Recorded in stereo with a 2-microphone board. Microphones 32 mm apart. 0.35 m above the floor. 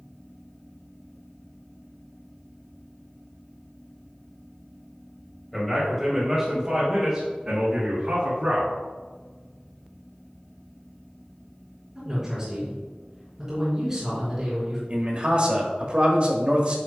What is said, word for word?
Come back with him in less than five minutes, and we'll give you half a crown. No, trustee, but the one you saw on the day when you... In Minhasa, a province of North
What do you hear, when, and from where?
5.5 s a man speaking: 5° left (ahead or behind), 2.0 m; by 8.7 s 45° right (ahead or behind), 4 m
11.9 s a man speaking: 20° right (ahead or behind), 2.5 m
14.9 s a man speaking: 35° right (ahead or behind), 1.1 m